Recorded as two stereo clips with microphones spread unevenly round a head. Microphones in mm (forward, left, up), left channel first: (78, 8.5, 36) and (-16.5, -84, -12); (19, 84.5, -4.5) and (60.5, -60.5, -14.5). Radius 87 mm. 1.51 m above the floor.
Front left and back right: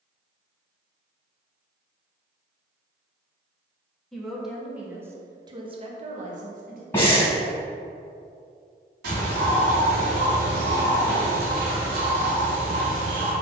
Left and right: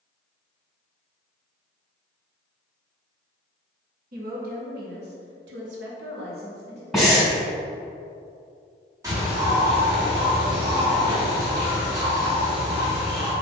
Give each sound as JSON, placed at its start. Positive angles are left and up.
{"t": 4.1, "sound": "a woman speaking", "azimuth_deg": -45, "distance_m": 1.4}
{"t": 6.9, "sound": "breathing", "azimuth_deg": 20, "distance_m": 1.6}
{"t": 9.0, "sound": "a bird", "azimuth_deg": -145, "distance_m": 1.8}